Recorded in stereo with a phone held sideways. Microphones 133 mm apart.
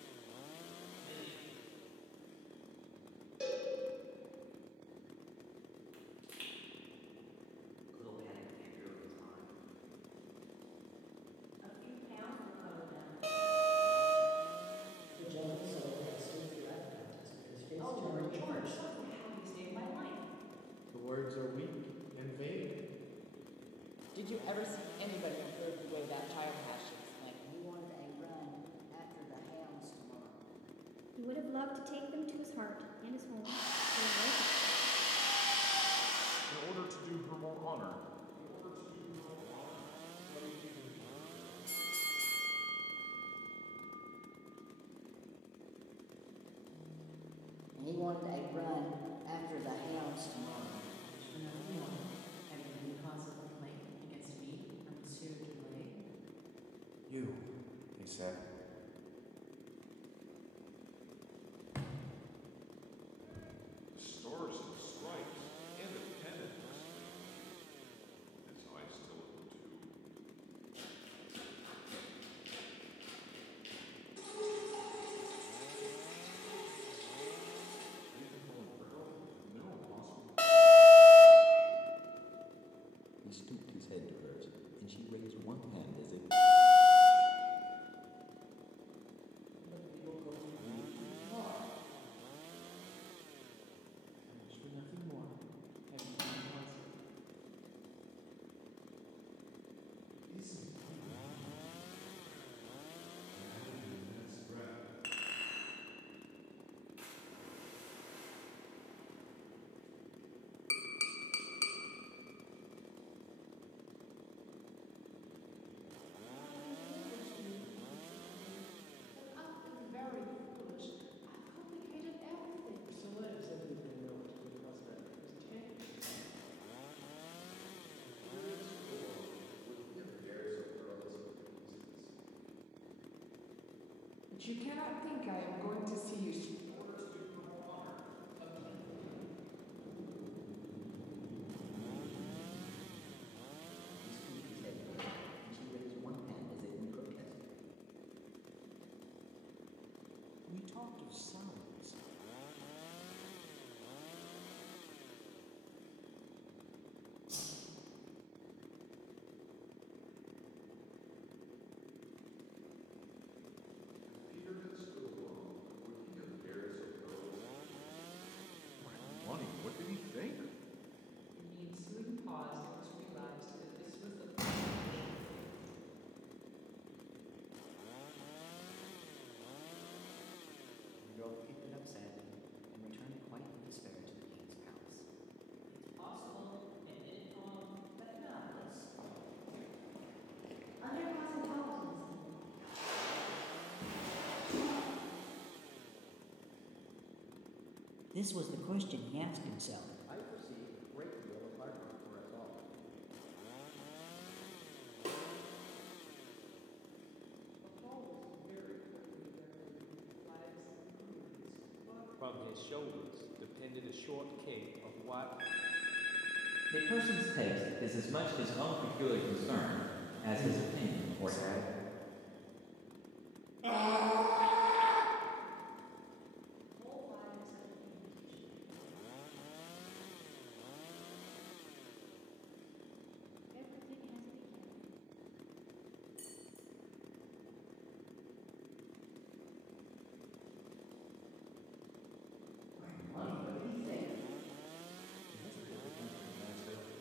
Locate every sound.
1.0 s a man speaking: 25° left (ahead or behind), 2.5 m
3.4 s a cowbell: 10° right (ahead or behind), 3 m
5.9 s a pop: 15° right (ahead or behind), 1.8 m
7.9 s a man speaking: 10° right (ahead or behind), 2 m
11.6 s a woman speaking: 60° right (ahead or behind), 2.5 m
13.2 s an alarm: 55° right (ahead or behind), 1.1 m
15.2 s a man speaking: 65° right (ahead or behind), 1.8 m
17.8 s a woman speaking: 5° right (ahead or behind), 2.5 m
20.9 s a man speaking: 45° left (ahead or behind), 0.9 m
24.1 s a woman speaking: 40° left (ahead or behind), 0.6 m
27.4 s a man speaking: 20° left (ahead or behind), 1.0 m
31.2 s a woman speaking: 60° right (ahead or behind), 0.5 m
33.4 s a drill: 35° left (ahead or behind), 2.5 m
36.5 s a man speaking: 25° left (ahead or behind), 0.5 m
38.3 s a man speaking: 55° right (ahead or behind), 2.5 m
41.7 s a bell: 80° right, 3 m
46.5 s a phone buzzing: 35° left (ahead or behind), 2 m
47.8 s a man speaking: 30° right (ahead or behind), 0.8 m
51.0 s a woman speaking: 15° left (ahead or behind), 1.9 m
57.1 s a man speaking: 45° right (ahead or behind), 0.8 m
58.4 s a thud: 20° right (ahead or behind), 0.6 m
63.9 s a man speaking: 10° left (ahead or behind), 1.0 m
70.7 s crumpling: 60° right (ahead or behind), 2.5 m
74.2 s dripping: 40° left (ahead or behind), 1.3 m
78.0 s a man speaking: 50° right (ahead or behind), 0.9 m
80.4 s an alarm: 10° left (ahead or behind), 0.8 m
83.2 s a man speaking: 40° left (ahead or behind), 0.7 m
86.3 s an alarm: 35° left (ahead or behind), 0.9 m
89.6 s a man speaking: 35° right (ahead or behind), 1.1 m
94.3 s a woman speaking: 50° right (ahead or behind), 0.6 m
96.0 s a door slam: 30° left (ahead or behind), 1.0 m
100.3 s a man speaking: 75° right (ahead or behind), 2.0 m
105.0 s a clink: 20° left (ahead or behind), 0.9 m
107.0 s a splash: 15° right (ahead or behind), 2 m
110.7 s tapping: 25° left (ahead or behind), 0.7 m
116.2 s a woman speaking: 10° left (ahead or behind), 1.9 m
122.9 s a woman speaking: 25° left (ahead or behind), 1.4 m
125.8 s tearing paper: 25° right (ahead or behind), 2.5 m
128.0 s a man speaking: 40° right (ahead or behind), 1.9 m
134.3 s a woman speaking: 45° left (ahead or behind), 1.2 m
136.6 s a man speaking: 70° right (ahead or behind), 2.5 m
138.6 s a sliding door: 30° left (ahead or behind), 2.5 m
144.0 s a man speaking: 10° left (ahead or behind), 1.3 m
150.5 s a man speaking: 50° right (ahead or behind), 0.6 m
157.3 s a whoosh: 55° right (ahead or behind), 2.5 m
164.1 s a man speaking: 5° left (ahead or behind), 2.5 m
168.8 s a man speaking: 10° right (ahead or behind), 0.7 m
171.3 s a woman speaking: 10° right (ahead or behind), 2.5 m
174.4 s an explosion: 30° left (ahead or behind), 1.2 m
181.0 s a man speaking: 10° left (ahead or behind), 1.0 m
185.7 s a man speaking: 30° right (ahead or behind), 2.5 m
189.0 s footsteps: 30° left (ahead or behind), 2.5 m; by 191.6 s 40° right (ahead or behind), 1.0 m
190.8 s a woman speaking: 40° right (ahead or behind), 2.5 m
192.3 s a splash: 50° right (ahead or behind), 3 m
193.8 s a drawer: 75° right (ahead or behind), 1.7 m
198.1 s a man speaking: 55° right (ahead or behind), 0.6 m
200.1 s a man speaking: 25° left (ahead or behind), 0.7 m
205.1 s a snare drum: 60° right (ahead or behind), 0.9 m
207.6 s a woman speaking: 35° left (ahead or behind), 1.5 m
212.2 s a man speaking: 35° right (ahead or behind), 0.6 m
215.4 s a phone ringing: 5° right (ahead or behind), 1.4 m
216.7 s a man speaking: 25° right (ahead or behind), 0.8 m
220.3 s a man speaking: 30° left (ahead or behind), 1.4 m
223.6 s a scream: 55° right (ahead or behind), 1.2 m
226.7 s a woman speaking: 25° right (ahead or behind), 3 m
233.5 s a woman speaking: 60° right (ahead or behind), 1.1 m
236.2 s keys jangling: 15° left (ahead or behind), 1.5 m
242.7 s a man speaking: 25° right (ahead or behind), 2.5 m
245.3 s a man speaking: 20° right (ahead or behind), 0.9 m